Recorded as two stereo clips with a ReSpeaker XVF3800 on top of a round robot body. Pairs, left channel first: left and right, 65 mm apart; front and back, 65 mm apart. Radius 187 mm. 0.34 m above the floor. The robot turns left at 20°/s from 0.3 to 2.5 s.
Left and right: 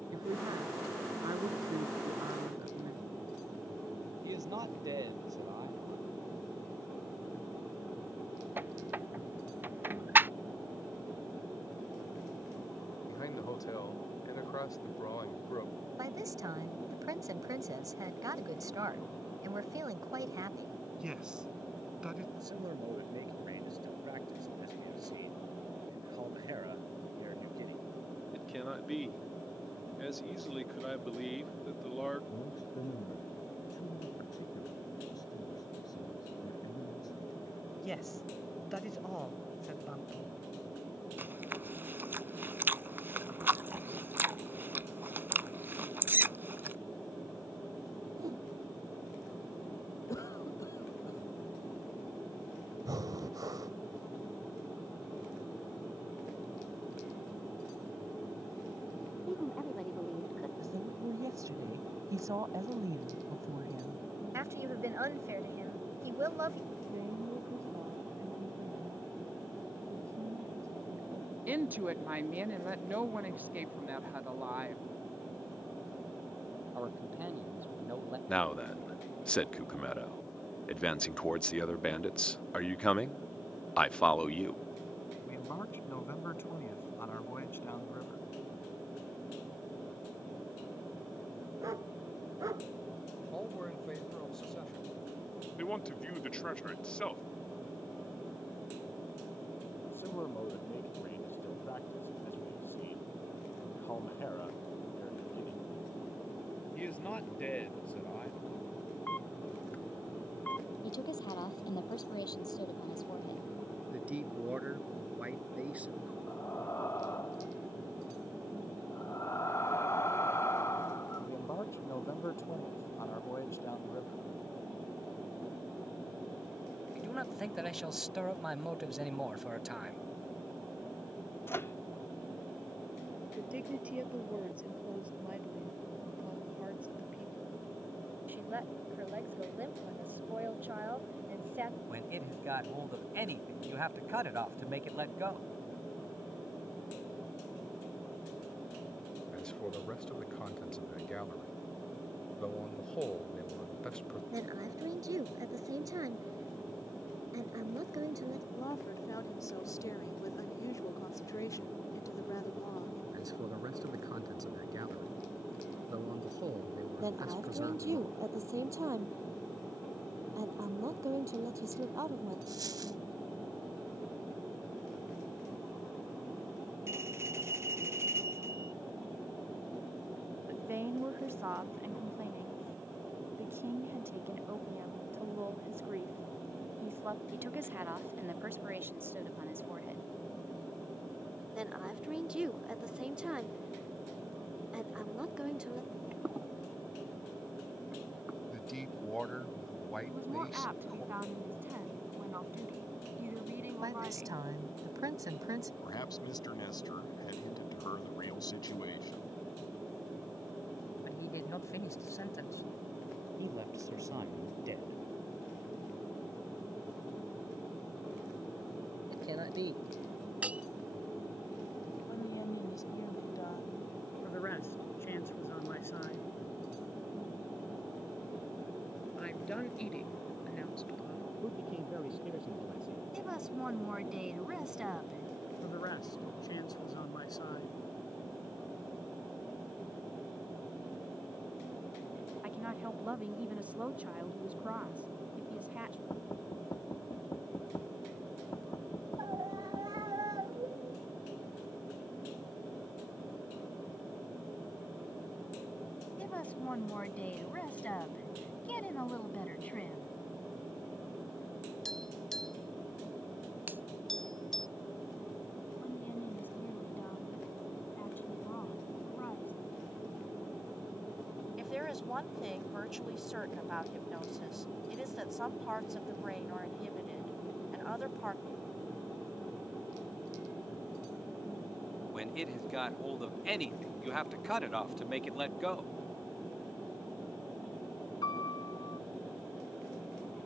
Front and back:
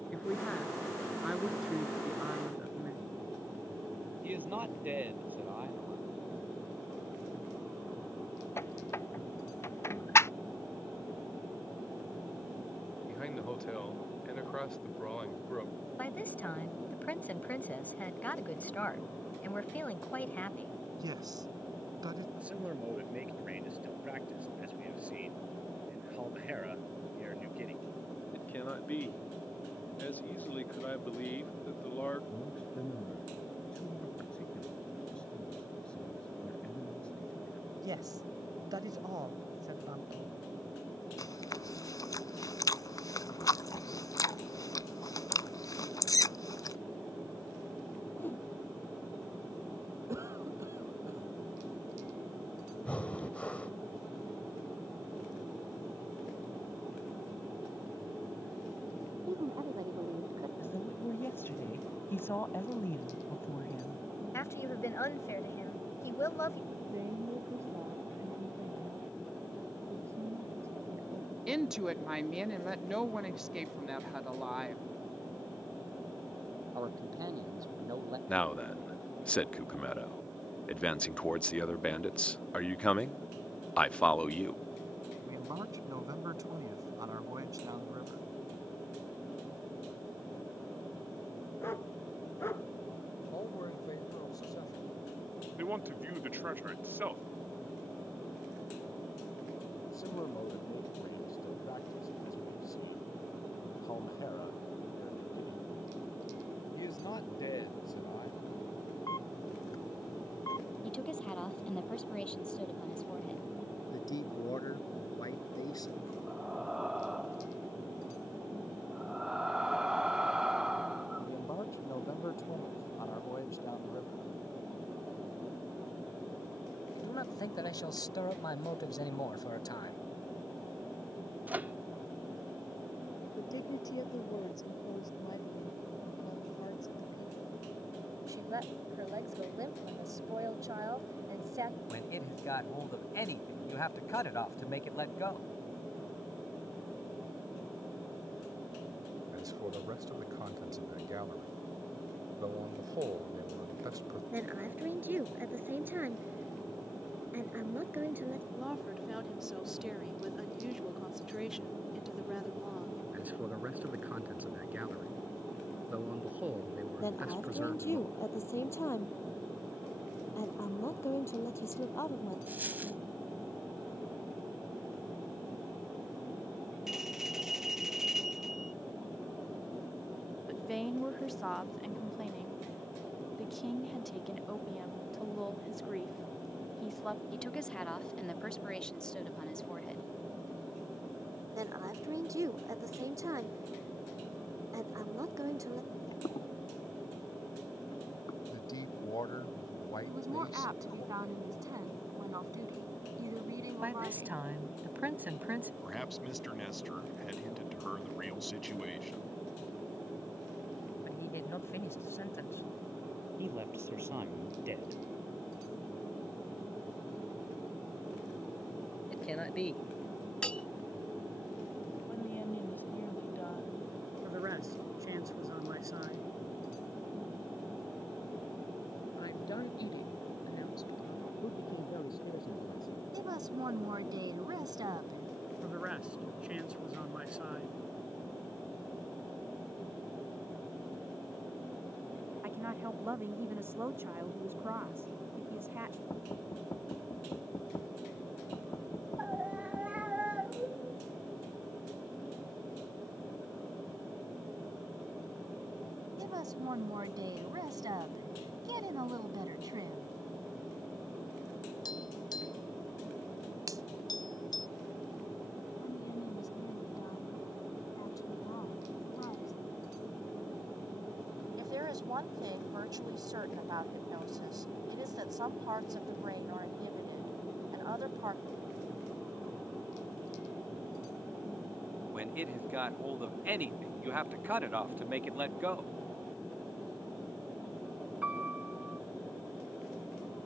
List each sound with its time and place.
0.1 s a woman speaking: 75° right; by 3.0 s 120° right
4.2 s a man speaking: 115° right
8.6 s a squeak: 40° right
13.1 s a man speaking: 75° left
16.0 s a woman speaking: 65° right
21.0 s a man speaking: 170° right
22.4 s a man speaking: 110° right
28.3 s a man speaking: straight ahead
32.3 s a man speaking: 75° left
37.8 s a man speaking: 175° left
41.2 s chewing: 30° right
48.1 s a whoosh: 60° right
50.1 s a cough: 130° left
52.9 s breathing: 70° right
59.3 s a woman speaking: 175° left
60.6 s a woman speaking: 55° right
64.3 s a woman speaking: 45° right
66.7 s a woman speaking: 135° right
71.5 s a woman speaking: 105° right
76.7 s a man speaking: 155° right
78.3 s a man speaking: 40° left
85.3 s a man speaking: 145° left
91.6 s a dog barking: 55° right
93.3 s a man speaking: 10° left
95.6 s a man speaking: 155° left
99.9 s a man speaking: 35° left
106.8 s a man speaking: 20° left
109.1 s a camera shutter: 25° left
110.8 s a woman speaking: 75° left
113.9 s a man speaking: 20° right
116.3 s breathing: 105° left
121.2 s a man speaking: 45° left
127.0 s a man speaking: 5° right
131.5 s a microwave: 125° left
133.4 s a woman speaking: 20° right
138.3 s a woman speaking: 150° right
141.9 s a man speaking: 40° right
149.3 s a man speaking: 165° left
154.3 s a woman speaking: 120° right
158.5 s a woman speaking: 100° left
163.1 s a man speaking: 115° right
167.0 s a woman speaking: 50° right
172.5 s a dropped coin: 115° right
176.9 s a bell: 100° right
180.5 s a woman speaking: 90° right
187.3 s a woman speaking: 70° right
191.5 s a woman speaking: 165° right
195.9 s footsteps: 25° right; by 198.4 s 20° right
198.5 s a man speaking: 5° left
200.1 s a woman speaking: 150° right
203.8 s a woman speaking: 120° right
205.8 s a man speaking: 90° left
211.1 s a woman speaking: 50° left
213.4 s a man speaking: 130° right
219.1 s a man speaking: 75° right
220.4 s a bell: 50° right
222.1 s a woman speaking: 60° left
224.2 s a man speaking: 145° left
229.2 s a woman speaking: 15° left
231.4 s a man speaking: 15° right
233.1 s a woman speaking: 170° right
235.6 s a man speaking: 105° left
242.4 s a woman speaking: 150° right
246.1 s knocking: 45° left
249.2 s a scream: 110° right
256.2 s a woman speaking: 160° left
261.9 s tapping: 5° left
263.7 s a finger snap: 150° right
265.8 s a woman speaking: 30° left
271.6 s a woman speaking: 175° right
282.1 s a man speaking: 165° right
288.2 s a piano: 110° left